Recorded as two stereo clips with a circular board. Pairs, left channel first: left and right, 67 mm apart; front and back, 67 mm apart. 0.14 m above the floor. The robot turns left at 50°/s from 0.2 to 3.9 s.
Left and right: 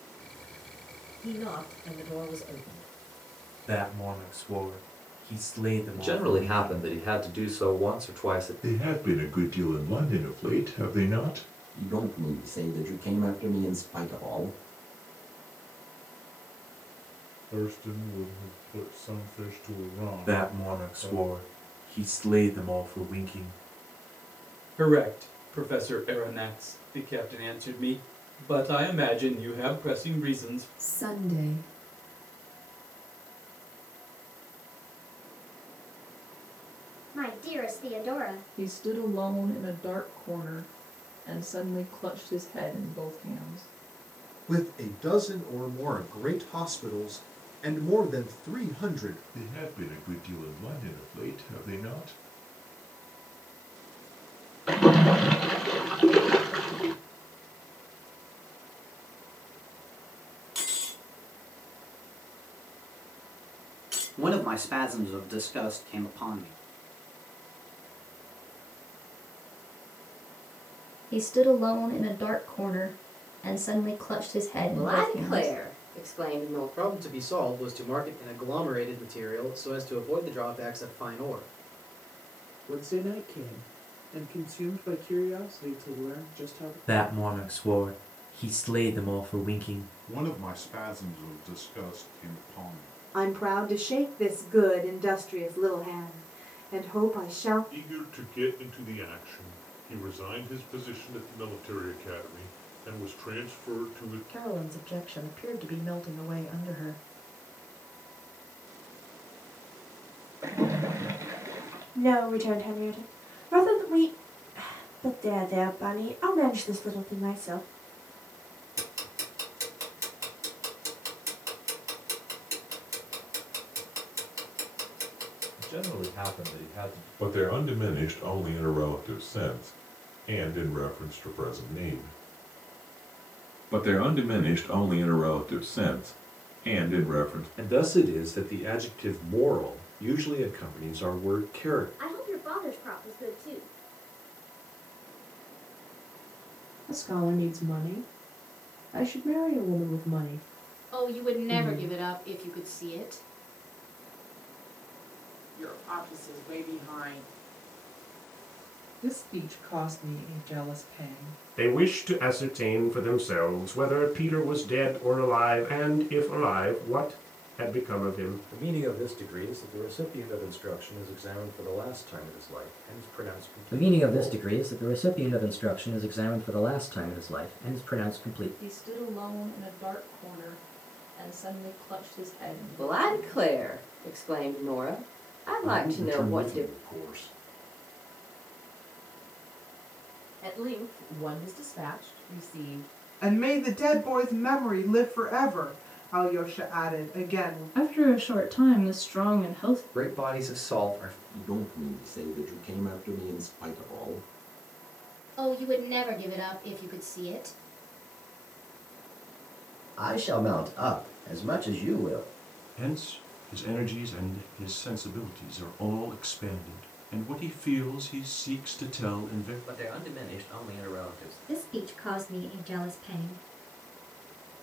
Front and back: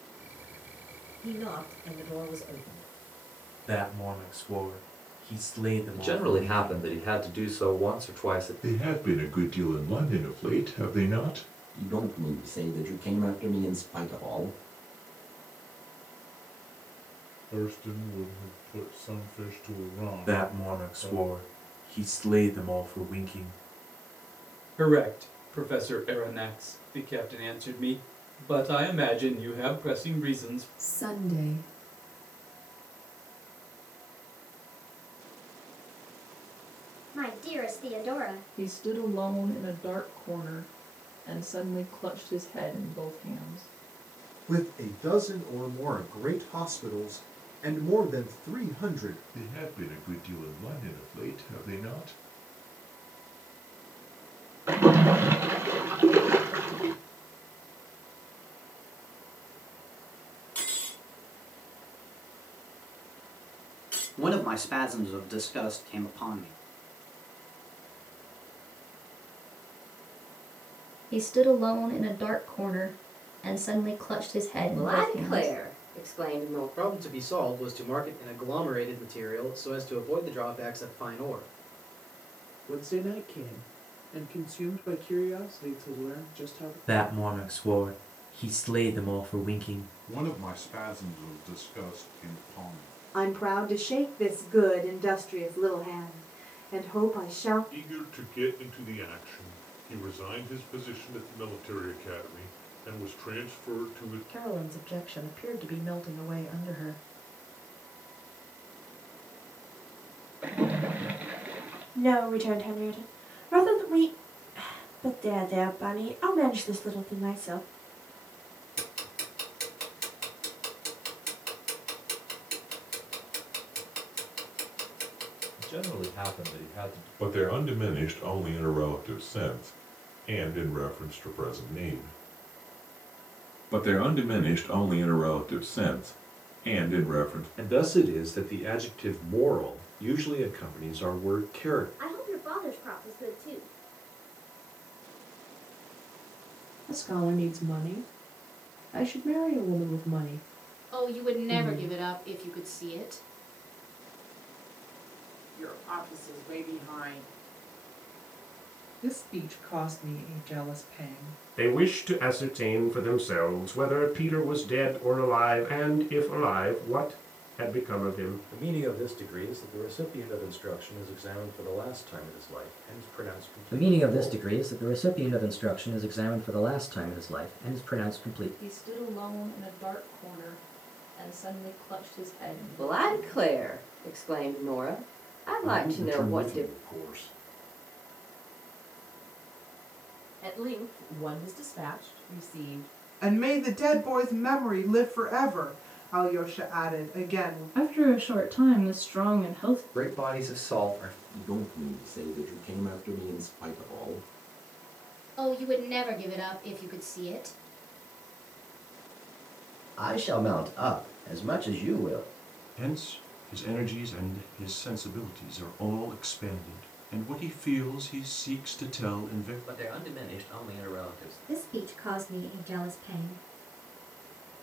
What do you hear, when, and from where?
1.2 s a woman speaking: 90° left, 2.5 m; by 2.9 s 5° left, 2.5 m
3.7 s a man speaking: 100° right, 2 m; by 6.8 s 110° right, 2 m
5.9 s a man speaking: 40° right, 1.3 m
8.6 s a man speaking: 70° right, 2 m
11.7 s a man speaking: 105° right, 1.8 m
17.5 s a man speaking: 60° right, 2.5 m
20.3 s a man speaking: 115° right, 1.2 m
24.8 s a man speaking: 120° right, 1.4 m
30.8 s a woman speaking: 40° right, 2.0 m
37.1 s a woman speaking: 110° right, 1.6 m
38.6 s a woman speaking: 30° right, 1.8 m
44.5 s a man speaking: 175° left, 1.5 m
49.3 s a man speaking: 40° left, 1.7 m
54.7 s a splash: 170° left, 0.5 m
60.5 s cutlery clinking: 10° right, 0.9 m
64.2 s a man speaking: 75° right, 1.1 m
71.1 s a woman speaking: 55° left, 1.2 m
74.8 s a woman speaking: 35° right, 1.3 m
76.8 s a man speaking: 50° right, 1.3 m
82.7 s a woman speaking: 80° right, 2 m
86.9 s a man speaking: 55° left, 1.1 m
90.1 s a man speaking: 20° left, 1.4 m
93.1 s a woman speaking: 45° right, 1.1 m
97.7 s a man speaking: 45° right, 1.3 m
104.3 s a woman speaking: 35° left, 1.1 m
110.4 s a splash: 120° right, 0.6 m
112.0 s a woman speaking: 75° right, 2 m
118.8 s ticking: 80° right, 2.5 m
125.6 s a man speaking: 40° right, 2.5 m
127.2 s a man speaking: 95° right, 2.5 m
133.7 s a man speaking: 35° right, 1.7 m
137.6 s a man speaking: 75° right, 1.5 m
142.0 s a woman speaking: 160° right, 1.8 m
146.9 s a woman speaking: 95° right, 2.0 m
150.9 s a woman speaking: 70° left, 1.1 m
155.6 s a woman speaking: 40° right, 1.8 m
159.0 s a woman speaking: 90° right, 1.8 m
161.6 s a man speaking: 15° left, 1.7 m
168.5 s a man speaking: 120° right, 1.6 m
173.7 s a man speaking: 55° left, 1.7 m
178.6 s a woman speaking: 35° right, 1.5 m
182.8 s a woman speaking: 55° right, 1.6 m
185.6 s a man speaking: 45° right, 1.6 m
190.4 s a woman speaking: 130° right, 1.5 m
193.2 s a woman speaking: 70° left, 1.5 m
197.8 s a woman speaking: 175° left, 1.6 m
199.9 s a man speaking: 10° right, 1.1 m
201.3 s a man speaking: 145° right, 1.1 m
205.4 s a woman speaking: 90° right, 2.5 m
210.0 s a man speaking: 70° right, 2.5 m
212.8 s a man speaking: 55° left, 1.0 m
219.7 s a man speaking: 120° right, 1.9 m
221.5 s a woman speaking: 170° right, 1.4 m